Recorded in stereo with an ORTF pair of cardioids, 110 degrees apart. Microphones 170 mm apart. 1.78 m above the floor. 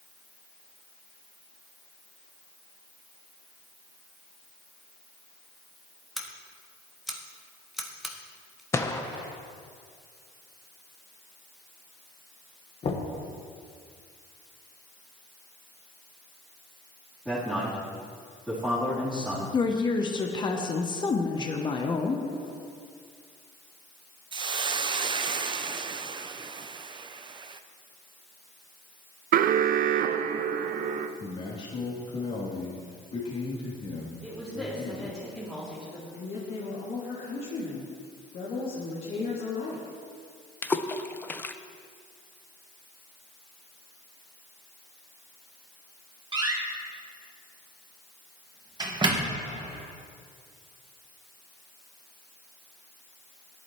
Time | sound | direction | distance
6.2 | scissors | straight ahead | 1.3 m
8.7 | a gunshot | 15° left | 1.0 m
12.8 | knocking | 35° left | 1.6 m
17.2 | a man speaking | 5° right | 3.5 m
19.5 | a woman speaking | 25° left | 1.0 m
24.3 | a hiss | 25° right | 0.5 m
29.3 | an alarm | 60° right | 0.6 m
31.2 | a man speaking | 40° left | 3 m
34.2 | a woman speaking | straight ahead | 3.5 m
36.1 | a woman speaking | 60° left | 2.5 m
40.6 | a splash | 10° left | 0.6 m
46.3 | a door slam | 25° right | 2.0 m